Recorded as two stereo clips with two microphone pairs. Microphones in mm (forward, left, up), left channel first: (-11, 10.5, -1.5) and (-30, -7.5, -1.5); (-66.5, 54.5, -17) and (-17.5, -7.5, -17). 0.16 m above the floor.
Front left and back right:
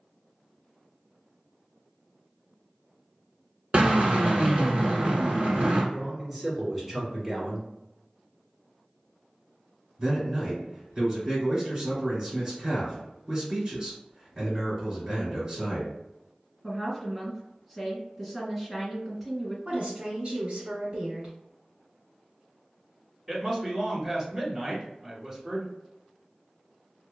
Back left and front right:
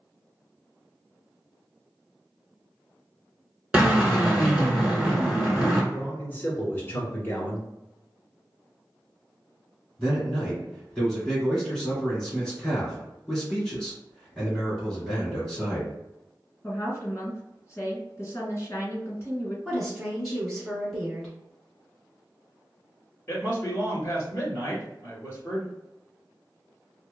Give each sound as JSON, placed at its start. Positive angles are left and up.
{"t": 3.7, "sound": "a drill", "azimuth_deg": -130, "distance_m": 1.2}
{"t": 5.9, "sound": "a man speaking", "azimuth_deg": 155, "distance_m": 1.1}
{"t": 10.0, "sound": "a man speaking", "azimuth_deg": -155, "distance_m": 1.8}
{"t": 16.6, "sound": "a woman speaking", "azimuth_deg": 140, "distance_m": 1.7}
{"t": 19.6, "sound": "a woman speaking", "azimuth_deg": -145, "distance_m": 1.3}
{"t": 23.3, "sound": "a man speaking", "azimuth_deg": 165, "distance_m": 1.1}